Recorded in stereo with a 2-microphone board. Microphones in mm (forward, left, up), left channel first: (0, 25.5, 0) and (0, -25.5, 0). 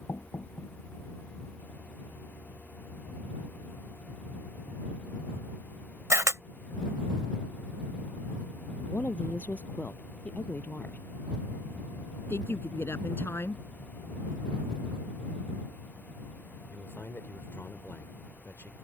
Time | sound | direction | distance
0.1 | knocking | 70° left (ahead or behind) | ?
6.1 | a camera shutter | 70° right (ahead or behind) | ?
8.9 | a woman speaking | 30° left (ahead or behind) | ?
12.3 | a woman speaking | 55° left (ahead or behind) | ?
16.7 | a man speaking | 50° left (ahead or behind) | ?